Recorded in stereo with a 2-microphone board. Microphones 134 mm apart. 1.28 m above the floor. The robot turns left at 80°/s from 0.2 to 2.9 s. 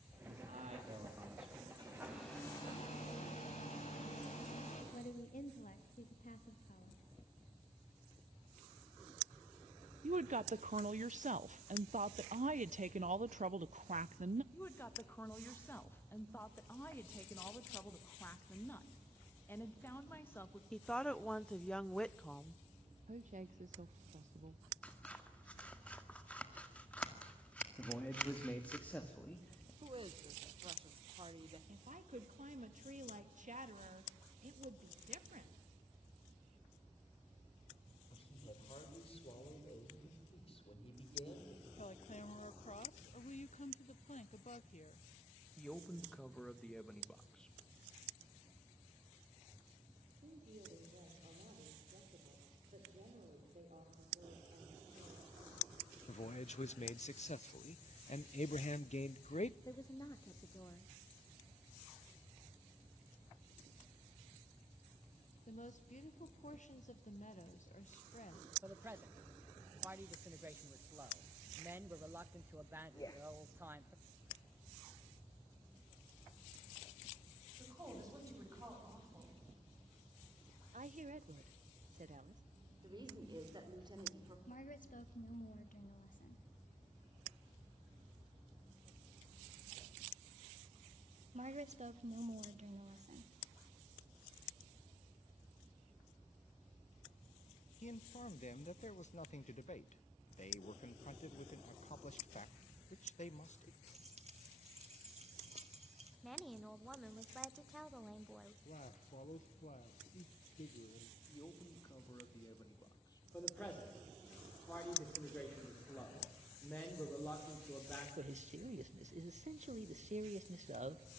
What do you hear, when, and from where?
0.3 s a man speaking: 85° right, 3.5 m; by 1.7 s 165° left, 3.5 m
1.8 s a hair dryer: 145° right, 9 m; by 4.8 s 125° left, 9 m
4.9 s a woman speaking: 75° left (ahead or behind), 2 m
10.0 s a woman speaking: 70° right (ahead or behind), 0.5 m
14.5 s a woman speaking: 15° left (ahead or behind), 1.8 m
20.7 s a woman speaking: 5° left (ahead or behind), 0.7 m
23.1 s a woman speaking: 65° right (ahead or behind), 0.7 m
24.8 s scissors: 10° left (ahead or behind), 1.9 m
27.8 s a man speaking: 10° left (ahead or behind), 1.9 m
29.8 s a woman speaking: 40° right (ahead or behind), 1.3 m
31.7 s a woman speaking: 70° right (ahead or behind), 2 m
38.1 s a man speaking: 45° left (ahead or behind), 5 m
41.8 s a woman speaking: 60° left (ahead or behind), 0.6 m
45.6 s a man speaking: 5° left (ahead or behind), 1.7 m
50.2 s a woman speaking: 65° right (ahead or behind), 4 m
56.1 s a man speaking: 60° left (ahead or behind), 0.5 m
59.6 s a woman speaking: 25° left (ahead or behind), 0.9 m
65.5 s a woman speaking: 65° left (ahead or behind), 1.3 m
68.6 s a man speaking: 15° right (ahead or behind), 0.9 m
73.0 s a man speaking: 25° left (ahead or behind), 1.0 m
77.6 s a woman speaking: 25° right (ahead or behind), 9 m
80.7 s a woman speaking: 70° right (ahead or behind), 0.8 m
82.8 s a woman speaking: 35° right (ahead or behind), 4 m
84.5 s a woman speaking: 80° left, 1.5 m
91.3 s a woman speaking: 60° right (ahead or behind), 1.1 m
97.8 s a man speaking: 60° left (ahead or behind), 0.6 m
103.9 s keys jangling: 55° right (ahead or behind), 1.9 m
106.2 s a woman speaking: centre (ahead or behind), 1.3 m
108.7 s a man speaking: 65° left (ahead or behind), 1.2 m
111.3 s a man speaking: 30° left (ahead or behind), 3 m
113.3 s a man speaking: 10° left (ahead or behind), 3.5 m
118.2 s a man speaking: 60° right (ahead or behind), 1.2 m